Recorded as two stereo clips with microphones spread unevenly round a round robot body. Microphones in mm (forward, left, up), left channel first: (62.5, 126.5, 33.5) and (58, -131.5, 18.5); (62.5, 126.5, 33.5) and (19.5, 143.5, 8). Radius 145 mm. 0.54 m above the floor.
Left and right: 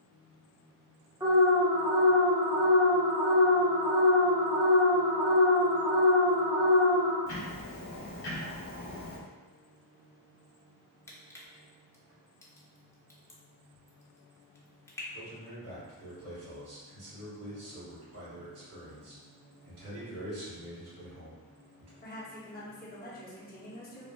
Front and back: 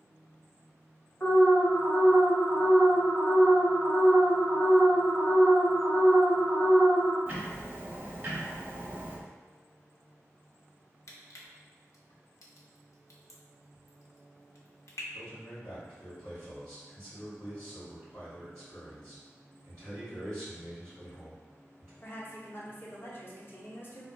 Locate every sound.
1.2 s an alarm: 125° right, 0.8 m
7.3 s ticking: 130° left, 1.0 m
11.1 s crushing: 10° left, 0.6 m
15.1 s a man speaking: 90° right, 1.8 m
22.0 s a woman speaking: 40° left, 1.1 m